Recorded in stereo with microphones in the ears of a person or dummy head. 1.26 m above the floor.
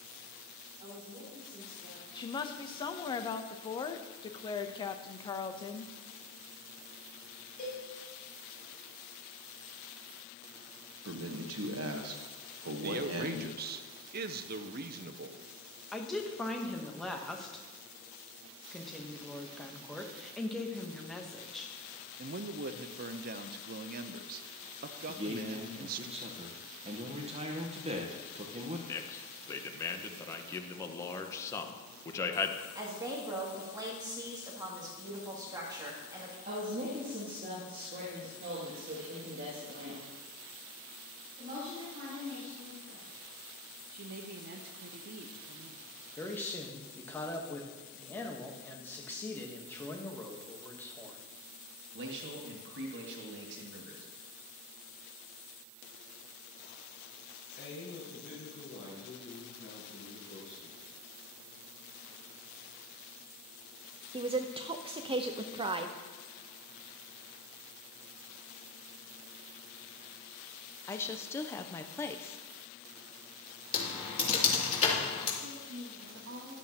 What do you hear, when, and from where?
0.8 s a woman speaking: 20° right (ahead or behind), 3 m
2.1 s a woman speaking: 25° left (ahead or behind), 0.7 m
7.6 s a cowbell: 45° left (ahead or behind), 5 m
11.1 s a man speaking: 80° right, 1.1 m
12.8 s a man speaking: 55° right (ahead or behind), 0.6 m
15.9 s a woman speaking: centre (ahead or behind), 1.0 m
22.2 s a man speaking: 50° right (ahead or behind), 0.7 m
25.1 s a man speaking: 30° right (ahead or behind), 1.0 m
28.9 s a man speaking: 20° left (ahead or behind), 1.1 m
32.8 s a woman speaking: 15° right (ahead or behind), 2.5 m
36.5 s a woman speaking: 45° right (ahead or behind), 2.5 m
41.4 s a woman speaking: 30° right (ahead or behind), 4 m
43.9 s a woman speaking: 55° right (ahead or behind), 0.8 m
46.2 s a man speaking: 10° left (ahead or behind), 1.1 m
51.9 s a man speaking: 70° right (ahead or behind), 1.9 m
57.6 s a man speaking: 70° left (ahead or behind), 5 m
64.1 s a woman speaking: 25° right (ahead or behind), 0.7 m
70.9 s a woman speaking: 10° left (ahead or behind), 0.5 m
73.7 s typing on a keyboard: 35° left (ahead or behind), 2.5 m
75.4 s a woman speaking: 75° right (ahead or behind), 2 m